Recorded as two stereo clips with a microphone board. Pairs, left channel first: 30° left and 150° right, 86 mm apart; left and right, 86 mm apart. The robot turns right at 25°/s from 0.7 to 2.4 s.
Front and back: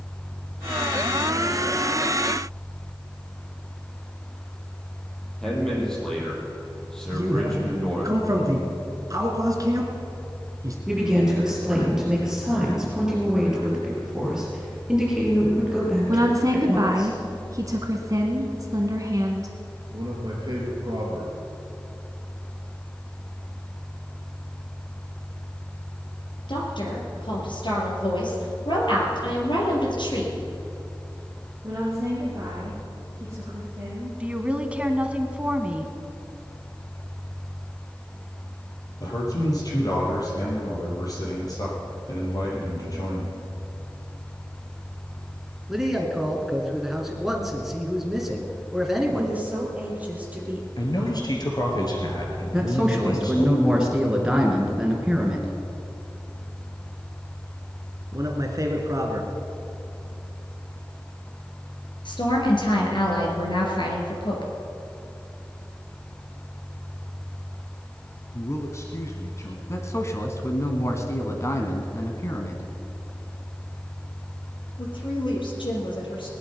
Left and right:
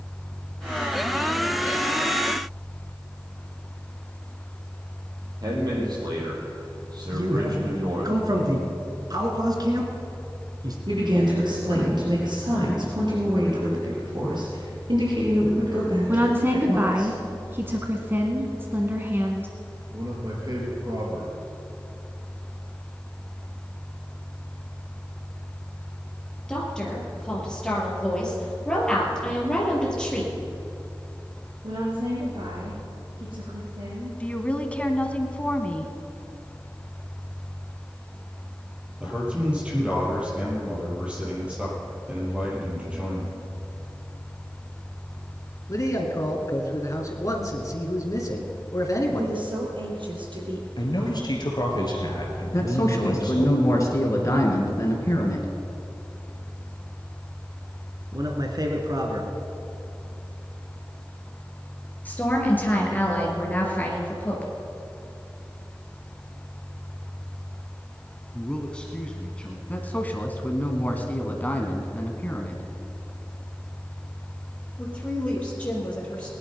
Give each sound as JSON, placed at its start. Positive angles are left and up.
{"t": 5.4, "sound": "a man speaking", "azimuth_deg": -55, "distance_m": 4.5}
{"t": 7.1, "sound": "a man speaking", "azimuth_deg": -115, "distance_m": 2.5}
{"t": 10.9, "sound": "a woman speaking", "azimuth_deg": -65, "distance_m": 4.5}
{"t": 16.1, "sound": "a woman speaking", "azimuth_deg": -140, "distance_m": 1.3}
{"t": 19.9, "sound": "a man speaking", "azimuth_deg": -125, "distance_m": 3.5}
{"t": 26.5, "sound": "a woman speaking", "azimuth_deg": 10, "distance_m": 4.0}
{"t": 31.6, "sound": "a woman speaking", "azimuth_deg": -95, "distance_m": 3.5}
{"t": 34.2, "sound": "a woman speaking", "azimuth_deg": 150, "distance_m": 1.1}
{"t": 39.0, "sound": "a man speaking", "azimuth_deg": -15, "distance_m": 5.0}
{"t": 45.7, "sound": "a man speaking", "azimuth_deg": 125, "distance_m": 2.0}
{"t": 49.1, "sound": "a woman speaking", "azimuth_deg": -80, "distance_m": 3.5}
{"t": 50.8, "sound": "a man speaking", "azimuth_deg": 65, "distance_m": 3.0}
{"t": 52.5, "sound": "a man speaking", "azimuth_deg": 130, "distance_m": 2.5}
{"t": 58.1, "sound": "a man speaking", "azimuth_deg": -115, "distance_m": 1.7}
{"t": 62.0, "sound": "a woman speaking", "azimuth_deg": 25, "distance_m": 3.5}
{"t": 68.3, "sound": "a man speaking", "azimuth_deg": 20, "distance_m": 1.3}
{"t": 69.7, "sound": "a man speaking", "azimuth_deg": 35, "distance_m": 1.7}
{"t": 74.8, "sound": "a woman speaking", "azimuth_deg": 15, "distance_m": 4.5}